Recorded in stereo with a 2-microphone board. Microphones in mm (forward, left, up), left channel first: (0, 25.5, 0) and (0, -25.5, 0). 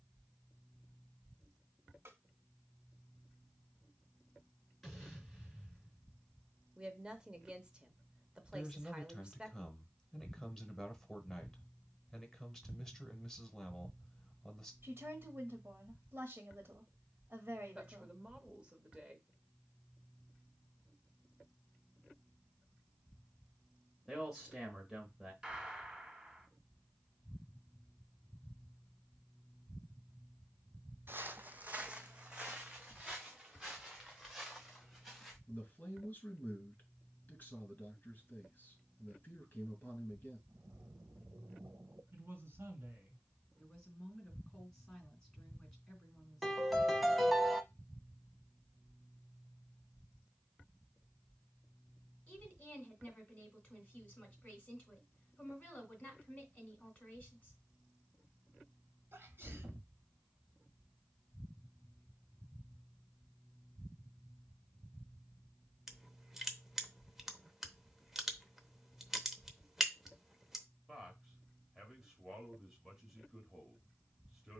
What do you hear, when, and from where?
2.0 s a snare drum: 55° right (ahead or behind), 1.2 m
4.8 s an explosion: 5° left (ahead or behind), 3 m
6.8 s a woman speaking: 15° right (ahead or behind), 0.8 m
8.5 s a man speaking: 5° left (ahead or behind), 1.1 m
14.8 s a woman speaking: 45° right (ahead or behind), 1.2 m
17.8 s a woman speaking: 20° right (ahead or behind), 1.1 m
24.1 s a man speaking: 5° right (ahead or behind), 1.2 m
25.4 s a gunshot: 15° right (ahead or behind), 1.0 m
31.1 s footsteps: 50° right (ahead or behind), 0.6 m; by 35.4 s centre (ahead or behind), 2.5 m
35.5 s a man speaking: 35° left (ahead or behind), 2.5 m
40.5 s a splash: 60° right (ahead or behind), 0.5 m
42.1 s a man speaking: 50° right (ahead or behind), 2.5 m
43.6 s a woman speaking: 10° left (ahead or behind), 3 m
46.4 s a piano: centre (ahead or behind), 0.7 m
52.3 s a woman speaking: 25° left (ahead or behind), 3 m
59.1 s a sneeze: 50° right (ahead or behind), 1.6 m
65.9 s crushing: 5° right (ahead or behind), 0.7 m
70.9 s a man speaking: 5° right (ahead or behind), 1.7 m